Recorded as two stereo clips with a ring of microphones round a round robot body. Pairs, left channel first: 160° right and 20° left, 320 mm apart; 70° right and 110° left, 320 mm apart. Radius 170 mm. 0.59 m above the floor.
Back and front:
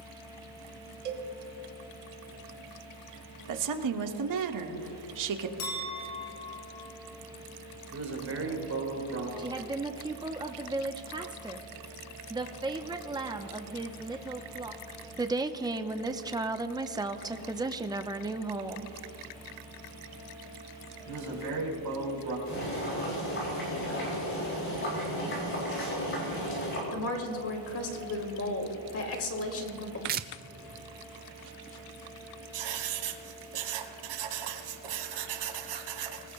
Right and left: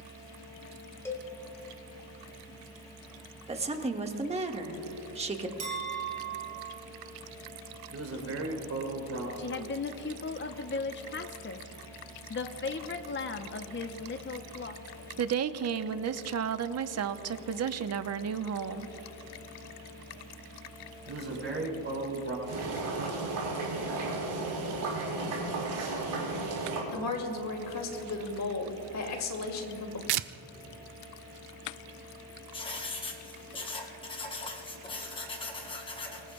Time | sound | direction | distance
1.1 | a cowbell | 15° left | 1.5 m
3.5 | a woman speaking | 40° left | 1.4 m
5.6 | a clink | straight behind | 7 m
7.9 | a man speaking | 70° left | 3 m
9.4 | a woman speaking | 45° right | 0.7 m
15.2 | a woman speaking | 100° left | 0.7 m
21.1 | a man speaking | 55° left | 5 m
22.5 | boiling | 150° left | 6.5 m
26.9 | a woman speaking | 110° right | 2 m
30.1 | tearing paper | 90° left | 0.6 m
32.5 | writing | 10° left | 1.4 m